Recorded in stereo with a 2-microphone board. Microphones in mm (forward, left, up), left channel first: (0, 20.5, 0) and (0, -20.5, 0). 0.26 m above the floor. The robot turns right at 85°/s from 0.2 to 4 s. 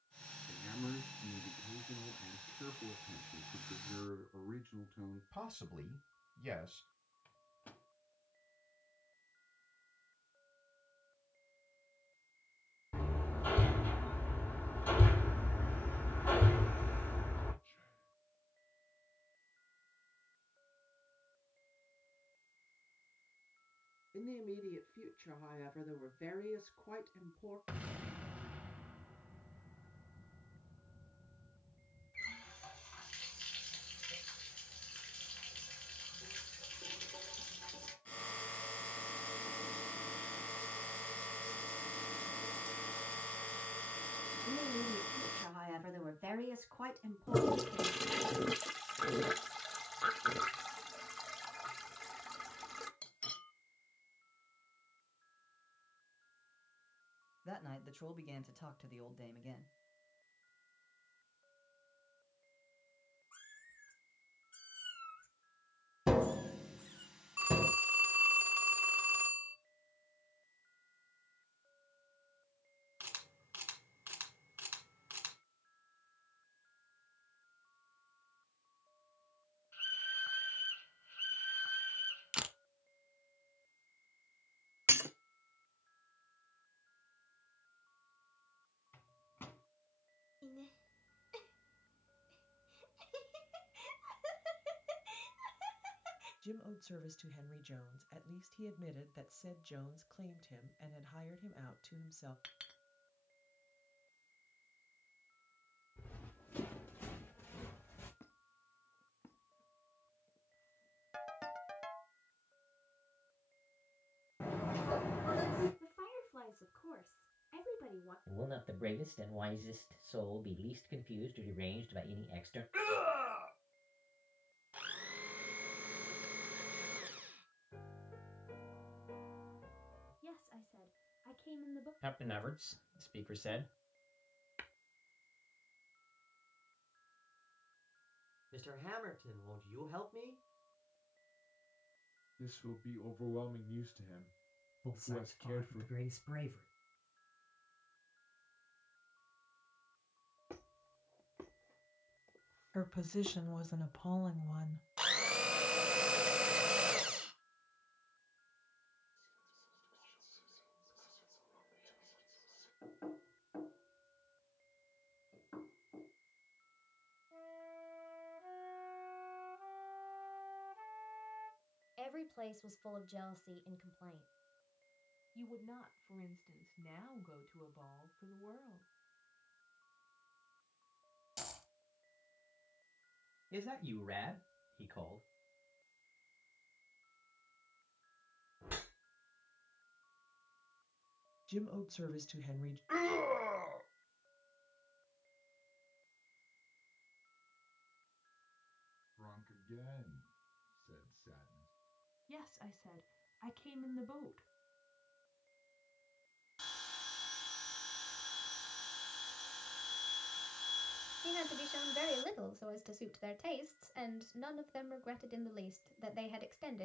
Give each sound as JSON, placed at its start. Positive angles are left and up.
{"t": 0.5, "sound": "a man speaking", "azimuth_deg": -10, "distance_m": 2.5}
{"t": 5.3, "sound": "a man speaking", "side_deg": -15, "distance_m": 1.8}
{"t": 7.2, "sound": "a microwave", "side_deg": 40, "distance_m": 1.0}
{"t": 12.9, "sound": "hammering", "side_deg": 50, "distance_m": 3.5}
{"t": 17.6, "sound": "whispering", "side_deg": 40, "distance_m": 2.0}
{"t": 24.1, "sound": "a woman speaking", "side_deg": 40, "distance_m": 4.0}
{"t": 27.7, "sound": "an explosion", "side_deg": -30, "distance_m": 1.4}
{"t": 32.1, "sound": "a running tap", "side_deg": 30, "distance_m": 2.0}
{"t": 38.0, "sound": "a drill", "side_deg": 35, "distance_m": 3.5}
{"t": 44.5, "sound": "a woman speaking", "side_deg": -50, "distance_m": 2.5}
{"t": 47.3, "sound": "a toilet flushing", "side_deg": 0, "distance_m": 0.7}
{"t": 53.0, "sound": "cutlery clinking", "side_deg": 30, "distance_m": 0.5}
{"t": 57.5, "sound": "a man speaking", "side_deg": 5, "distance_m": 1.2}
{"t": 63.3, "sound": "a cat meowing", "side_deg": 40, "distance_m": 3.5}
{"t": 66.1, "sound": "tapping", "side_deg": -15, "distance_m": 0.7}
{"t": 67.4, "sound": "a phone ringing", "side_deg": -55, "distance_m": 1.8}
{"t": 73.0, "sound": "a camera shutter", "side_deg": -70, "distance_m": 2.0}
{"t": 79.7, "sound": "a scream", "side_deg": 65, "distance_m": 3.0}
{"t": 82.3, "sound": "a camera shutter", "side_deg": -20, "distance_m": 0.6}
{"t": 84.9, "sound": "breaking glass", "side_deg": -75, "distance_m": 0.6}
{"t": 88.9, "sound": "a microwave", "side_deg": 65, "distance_m": 1.9}
{"t": 90.4, "sound": "laughter", "side_deg": -5, "distance_m": 1.5}
{"t": 96.4, "sound": "a woman speaking", "side_deg": 0, "distance_m": 1.3}
{"t": 102.4, "sound": "a clink", "side_deg": -20, "distance_m": 1.1}
{"t": 106.0, "sound": "running footsteps", "side_deg": 45, "distance_m": 3.0}
{"t": 108.2, "sound": "a squeak", "side_deg": 75, "distance_m": 0.7}
{"t": 111.1, "sound": "a ringtone", "side_deg": -10, "distance_m": 0.8}
{"t": 114.4, "sound": "a bird", "side_deg": 65, "distance_m": 2.5}
{"t": 115.8, "sound": "a woman speaking", "side_deg": 65, "distance_m": 4.0}
{"t": 118.3, "sound": "a man speaking", "side_deg": -45, "distance_m": 1.3}
{"t": 122.7, "sound": "a scream", "side_deg": -40, "distance_m": 2.5}
{"t": 124.7, "sound": "a blender", "side_deg": -40, "distance_m": 0.7}
{"t": 127.7, "sound": "a piano", "side_deg": 60, "distance_m": 3.0}
{"t": 130.2, "sound": "a woman speaking", "side_deg": 50, "distance_m": 3.5}
{"t": 132.0, "sound": "a man speaking", "side_deg": -20, "distance_m": 1.4}
{"t": 134.6, "sound": "tapping", "side_deg": -55, "distance_m": 0.8}
{"t": 138.5, "sound": "a man speaking", "side_deg": -45, "distance_m": 2.5}
{"t": 142.4, "sound": "a man speaking", "side_deg": 50, "distance_m": 2.5}
{"t": 144.8, "sound": "a man speaking", "side_deg": 65, "distance_m": 3.0}
{"t": 150.5, "sound": "a squeak", "side_deg": -80, "distance_m": 2.5}
{"t": 152.7, "sound": "a woman speaking", "side_deg": 15, "distance_m": 0.9}
{"t": 155.0, "sound": "a blender", "side_deg": -20, "distance_m": 1.0}
{"t": 159.2, "sound": "whispering", "side_deg": 60, "distance_m": 3.0}
{"t": 162.8, "sound": "knocking", "side_deg": 65, "distance_m": 4.0}
{"t": 167.3, "sound": "a flute", "side_deg": -35, "distance_m": 0.7}
{"t": 172.0, "sound": "a woman speaking", "side_deg": -5, "distance_m": 1.1}
{"t": 175.3, "sound": "a woman speaking", "side_deg": 20, "distance_m": 1.6}
{"t": 181.4, "sound": "a dropped coin", "side_deg": -5, "distance_m": 1.5}
{"t": 183.5, "sound": "a man speaking", "side_deg": -50, "distance_m": 1.4}
{"t": 188.6, "sound": "a whoosh", "side_deg": -50, "distance_m": 2.5}
{"t": 191.5, "sound": "a woman speaking", "side_deg": 5, "distance_m": 1.6}
{"t": 192.9, "sound": "a scream", "side_deg": -20, "distance_m": 1.2}
{"t": 199.2, "sound": "a man speaking", "side_deg": 55, "distance_m": 4.0}
{"t": 202.3, "sound": "a woman speaking", "side_deg": -15, "distance_m": 1.8}
{"t": 206.6, "sound": "a bell", "side_deg": 10, "distance_m": 1.6}
{"t": 211.2, "sound": "a woman speaking", "side_deg": -20, "distance_m": 1.4}